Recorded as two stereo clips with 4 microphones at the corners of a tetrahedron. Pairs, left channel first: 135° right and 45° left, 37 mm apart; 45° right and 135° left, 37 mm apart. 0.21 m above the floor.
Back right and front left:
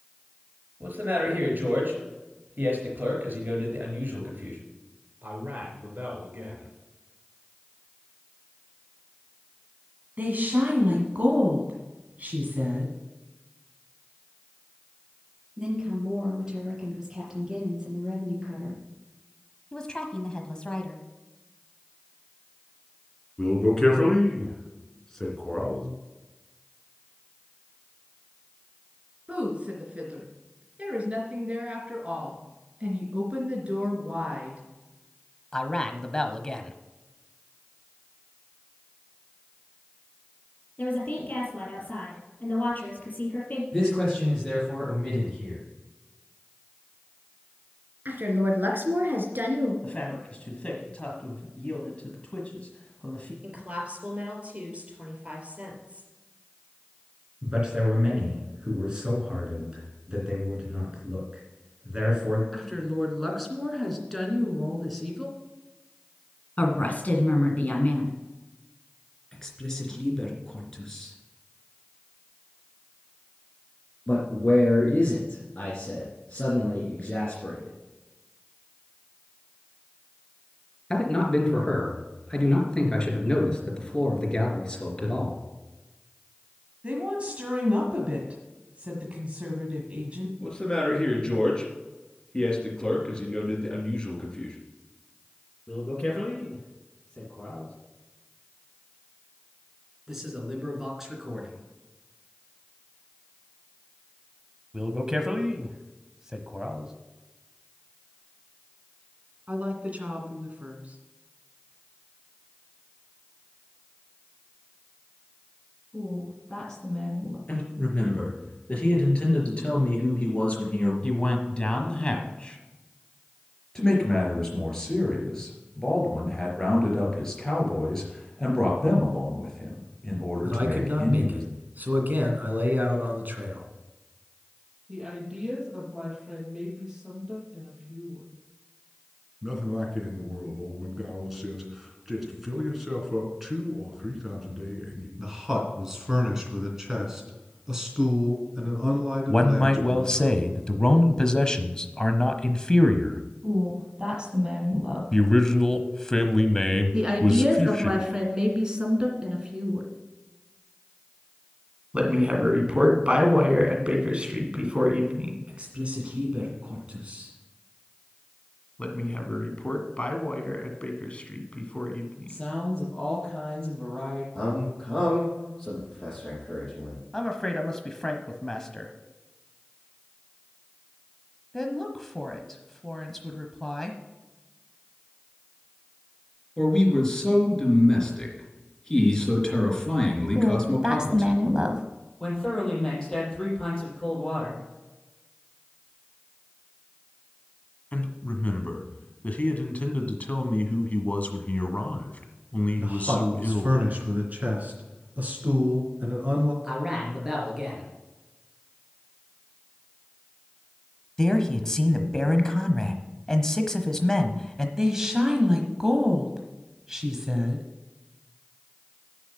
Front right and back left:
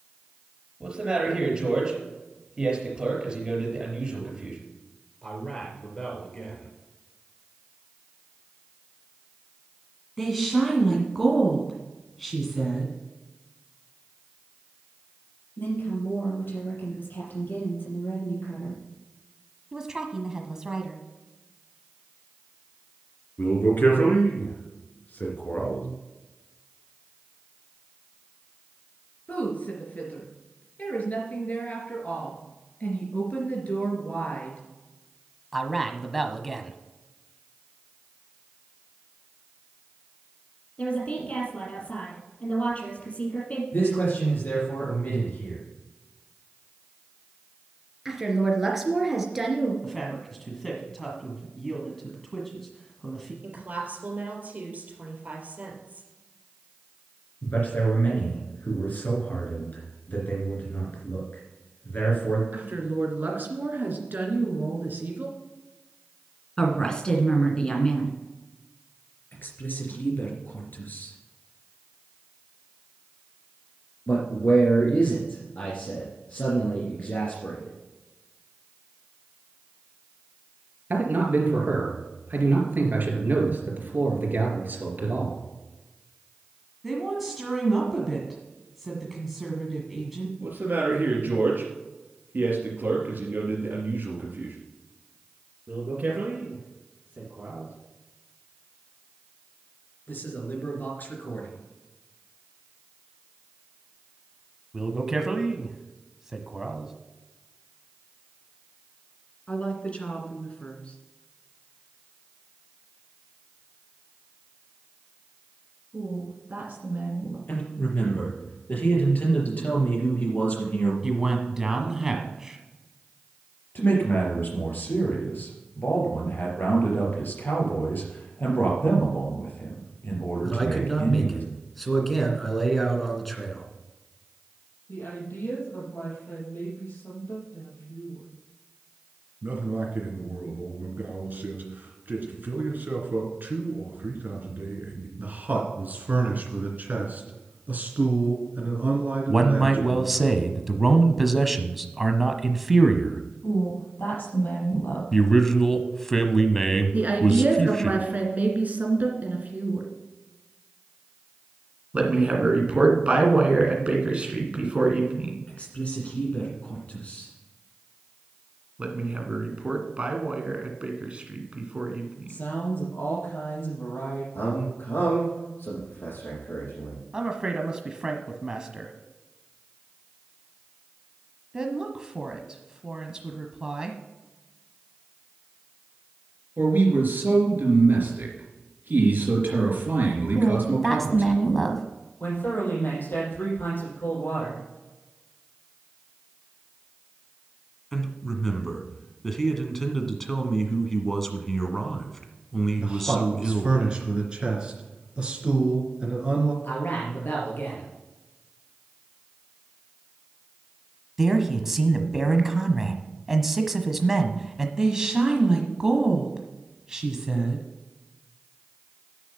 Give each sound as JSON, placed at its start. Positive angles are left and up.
{"t": 0.8, "sound": "a man speaking", "azimuth_deg": 70, "distance_m": 4.5}
{"t": 5.2, "sound": "a man speaking", "azimuth_deg": 25, "distance_m": 3.5}
{"t": 10.2, "sound": "a woman speaking", "azimuth_deg": 45, "distance_m": 2.0}
{"t": 15.6, "sound": "a woman speaking", "azimuth_deg": -30, "distance_m": 4.5}
{"t": 19.7, "sound": "a woman speaking", "azimuth_deg": -175, "distance_m": 1.3}
{"t": 23.4, "sound": "a man speaking", "azimuth_deg": -60, "distance_m": 3.0}
{"t": 29.3, "sound": "a woman speaking", "azimuth_deg": -5, "distance_m": 3.5}
{"t": 35.5, "sound": "a man speaking", "azimuth_deg": -125, "distance_m": 1.0}
{"t": 40.8, "sound": "a woman speaking", "azimuth_deg": -95, "distance_m": 5.0}
{"t": 43.7, "sound": "a man speaking", "azimuth_deg": -55, "distance_m": 4.5}
{"t": 48.0, "sound": "a woman speaking", "azimuth_deg": 50, "distance_m": 3.0}
{"t": 49.8, "sound": "a man speaking", "azimuth_deg": -120, "distance_m": 1.7}
{"t": 53.4, "sound": "a woman speaking", "azimuth_deg": 95, "distance_m": 3.5}
{"t": 57.4, "sound": "a man speaking", "azimuth_deg": -15, "distance_m": 3.5}
{"t": 62.5, "sound": "a woman speaking", "azimuth_deg": 135, "distance_m": 3.0}
{"t": 66.6, "sound": "a woman speaking", "azimuth_deg": -105, "distance_m": 2.5}
{"t": 69.3, "sound": "a woman speaking", "azimuth_deg": -60, "distance_m": 3.0}
{"t": 74.1, "sound": "a man speaking", "azimuth_deg": -75, "distance_m": 3.0}
{"t": 80.9, "sound": "a man speaking", "azimuth_deg": 155, "distance_m": 3.0}
{"t": 86.8, "sound": "a woman speaking", "azimuth_deg": 55, "distance_m": 1.8}
{"t": 90.4, "sound": "a man speaking", "azimuth_deg": 160, "distance_m": 3.0}
{"t": 95.7, "sound": "a man speaking", "azimuth_deg": 170, "distance_m": 3.0}
{"t": 100.1, "sound": "a man speaking", "azimuth_deg": -35, "distance_m": 3.5}
{"t": 104.7, "sound": "a man speaking", "azimuth_deg": 90, "distance_m": 1.0}
{"t": 109.5, "sound": "a woman speaking", "azimuth_deg": 5, "distance_m": 2.0}
{"t": 115.9, "sound": "a woman speaking", "azimuth_deg": 160, "distance_m": 2.5}
{"t": 117.5, "sound": "a man speaking", "azimuth_deg": -80, "distance_m": 4.0}
{"t": 121.0, "sound": "a man speaking", "azimuth_deg": -160, "distance_m": 1.8}
{"t": 123.8, "sound": "a man speaking", "azimuth_deg": -60, "distance_m": 4.0}
{"t": 130.4, "sound": "a man speaking", "azimuth_deg": 40, "distance_m": 2.0}
{"t": 134.9, "sound": "a woman speaking", "azimuth_deg": -35, "distance_m": 5.5}
{"t": 139.4, "sound": "a man speaking", "azimuth_deg": 130, "distance_m": 3.0}
{"t": 145.2, "sound": "a man speaking", "azimuth_deg": 120, "distance_m": 3.0}
{"t": 149.3, "sound": "a man speaking", "azimuth_deg": -145, "distance_m": 1.0}
{"t": 153.4, "sound": "a woman speaking", "azimuth_deg": -20, "distance_m": 5.5}
{"t": 155.1, "sound": "a man speaking", "azimuth_deg": -100, "distance_m": 1.0}
{"t": 156.9, "sound": "a woman speaking", "azimuth_deg": 110, "distance_m": 2.5}
{"t": 161.9, "sound": "a man speaking", "azimuth_deg": 90, "distance_m": 2.0}
{"t": 165.5, "sound": "a woman speaking", "azimuth_deg": -5, "distance_m": 2.5}
{"t": 168.8, "sound": "a man speaking", "azimuth_deg": 180, "distance_m": 1.7}
{"t": 172.3, "sound": "a woman speaking", "azimuth_deg": -65, "distance_m": 5.0}
{"t": 174.3, "sound": "a man speaking", "azimuth_deg": -55, "distance_m": 5.5}
{"t": 177.1, "sound": "a man speaking", "azimuth_deg": 170, "distance_m": 1.1}
{"t": 181.5, "sound": "a woman speaking", "azimuth_deg": 155, "distance_m": 1.0}
{"t": 186.6, "sound": "a man speaking", "azimuth_deg": 155, "distance_m": 3.5}
{"t": 190.3, "sound": "a woman speaking", "azimuth_deg": 35, "distance_m": 1.0}
{"t": 192.2, "sound": "a man speaking", "azimuth_deg": -65, "distance_m": 6.0}
{"t": 197.9, "sound": "a man speaking", "azimuth_deg": -125, "distance_m": 1.5}
{"t": 202.8, "sound": "a man speaking", "azimuth_deg": 75, "distance_m": 3.0}
{"t": 206.6, "sound": "a man speaking", "azimuth_deg": -30, "distance_m": 4.0}
{"t": 211.2, "sound": "a man speaking", "azimuth_deg": -165, "distance_m": 1.1}
{"t": 214.8, "sound": "a woman speaking", "azimuth_deg": 100, "distance_m": 1.1}